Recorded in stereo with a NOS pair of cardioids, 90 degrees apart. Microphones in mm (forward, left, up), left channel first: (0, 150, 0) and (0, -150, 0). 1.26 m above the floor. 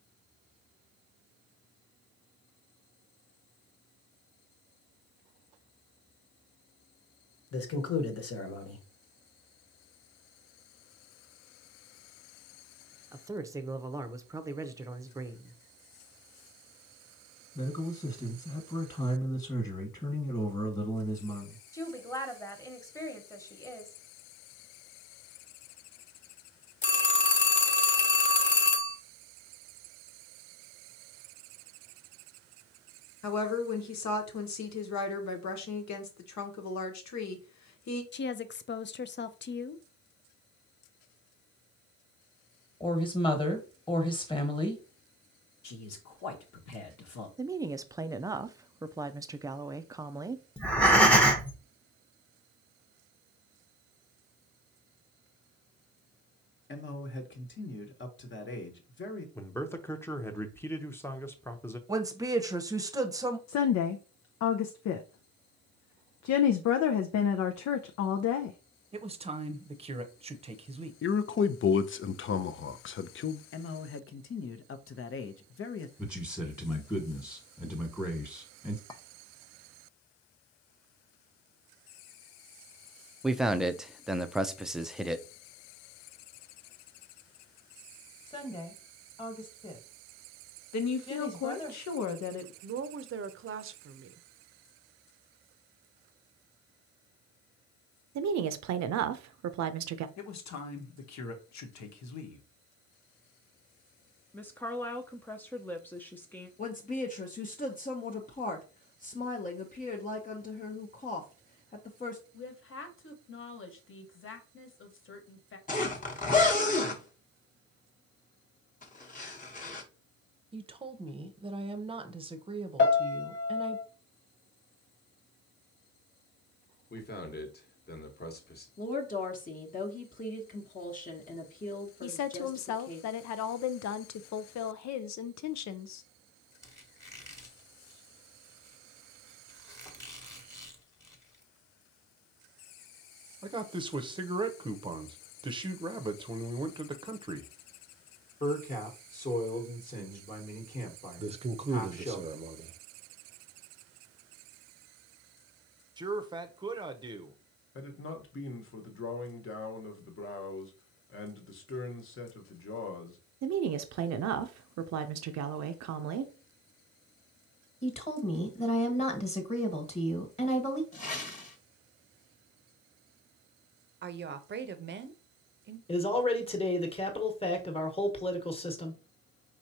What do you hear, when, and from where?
7.5 s a man speaking: 50° left, 1.2 m
13.1 s a man speaking: 10° right, 0.7 m
17.6 s a man speaking: 15° left, 1.5 m
21.7 s a woman speaking: 10° left, 1.3 m
26.8 s a phone ringing: 35° left, 1.0 m
33.2 s a woman speaking: 65° left, 1.2 m
38.1 s a woman speaking: 40° left, 0.5 m
42.8 s a woman speaking: 15° left, 1.4 m
45.6 s a man speaking: 60° left, 1.1 m
47.4 s a woman speaking: 10° right, 0.5 m
50.6 s breathing: 5° left, 0.9 m
56.7 s a man speaking: 40° left, 1.2 m
59.4 s a man speaking: 10° left, 0.8 m
61.9 s a woman speaking: 10° right, 0.9 m
63.5 s a woman speaking: 70° left, 0.6 m
68.9 s a man speaking: 20° right, 0.8 m
71.0 s a man speaking: 40° left, 0.6 m
73.5 s a man speaking: 45° left, 0.7 m
76.0 s a man speaking: 10° left, 1.4 m
78.9 s a clink: 15° left, 0.8 m
83.2 s a man speaking: straight ahead, 0.5 m
88.3 s a woman speaking: 15° left, 1.4 m
90.7 s a woman speaking: 65° left, 0.9 m
92.6 s a woman speaking: 45° right, 0.7 m
98.2 s a woman speaking: 65° right, 0.7 m
100.2 s a man speaking: 65° left, 1.1 m
104.3 s a woman speaking: 5° left, 0.5 m
106.6 s a woman speaking: 25° left, 0.7 m
112.3 s a woman speaking: 45° left, 1.3 m
115.7 s a zipper: 25° left, 1.1 m
120.5 s a woman speaking: 20° right, 0.9 m
122.8 s a piano: 40° left, 1.4 m
126.9 s a man speaking: 35° left, 1.2 m
128.8 s a woman speaking: 25° left, 1.0 m
132.0 s a woman speaking: 70° left, 0.5 m
136.6 s a squeak: 10° left, 1.5 m
143.4 s a man speaking: 15° right, 0.8 m
148.4 s a man speaking: 30° left, 1.2 m
151.2 s a man speaking: 20° right, 0.7 m
156.0 s a man speaking: 15° right, 0.7 m
157.8 s a man speaking: 45° left, 1.2 m
163.4 s a woman speaking: 65° right, 0.7 m
167.8 s a woman speaking: 20° left, 1.5 m
170.9 s a whoosh: 25° left, 1.4 m
174.0 s a woman speaking: 35° right, 0.7 m
175.9 s a man speaking: 20° left, 1.3 m